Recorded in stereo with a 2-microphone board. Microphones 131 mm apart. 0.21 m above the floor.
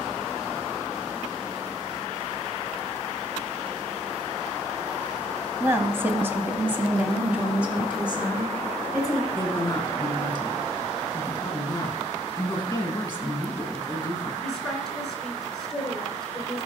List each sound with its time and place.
5.6 s a woman speaking: 15° right (ahead or behind), 1.0 m; by 9.2 s 5° right (ahead or behind), 1.9 m
9.3 s a woman speaking: 20° left (ahead or behind), 3 m
14.4 s a woman speaking: 5° left (ahead or behind), 2.5 m